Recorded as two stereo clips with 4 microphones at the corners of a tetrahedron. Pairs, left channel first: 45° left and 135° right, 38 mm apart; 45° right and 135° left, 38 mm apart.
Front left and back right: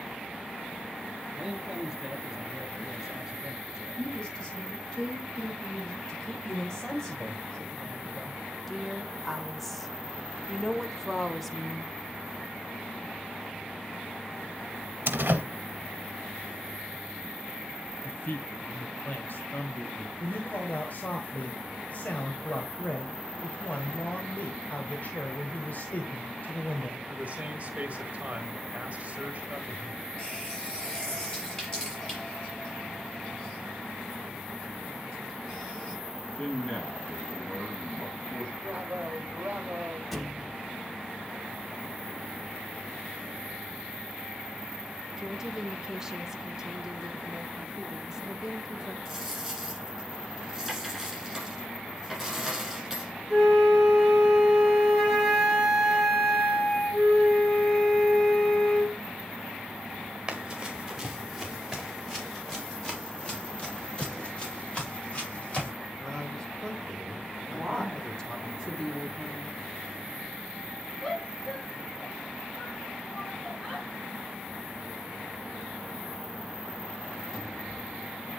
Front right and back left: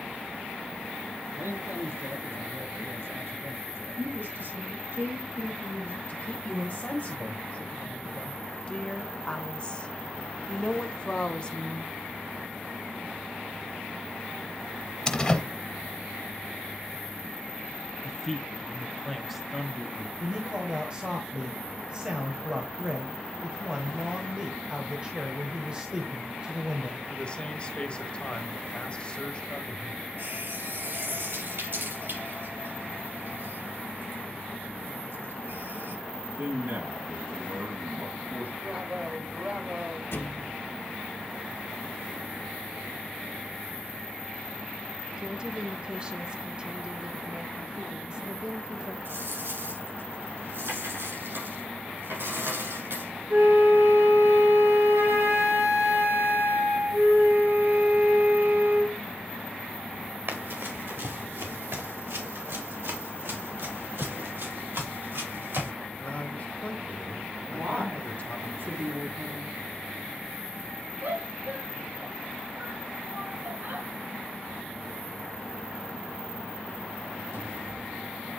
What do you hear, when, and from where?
1.4 s a man speaking: 150° left, 4 m
4.0 s a woman speaking: 120° left, 2.5 m
6.1 s a man speaking: 15° right, 1.9 m
8.7 s a woman speaking: 35° right, 1.0 m
15.1 s a door slam: 115° right, 1.1 m
18.0 s a man speaking: 50° left, 1.4 m
20.2 s a man speaking: 80° left, 1.4 m
27.1 s a man speaking: 95° right, 1.5 m
30.2 s a running tap: 125° left, 5.5 m
36.0 s a man speaking: 115° left, 3.5 m
38.6 s a woman speaking: 170° right, 1.3 m
40.1 s a thud: 40° right, 1.3 m
45.2 s a woman speaking: 165° left, 0.9 m
49.0 s a dropped coin: 140° left, 5.5 m
53.3 s a flute: 130° left, 3 m
60.3 s running footsteps: 160° left, 1.8 m; by 65.7 s 110° left, 5 m
66.0 s a man speaking: 20° right, 1.6 m
67.5 s a woman speaking: 120° left, 6 m
71.0 s a shout: 115° left, 3.5 m
77.3 s a cupboard door: 135° left, 5 m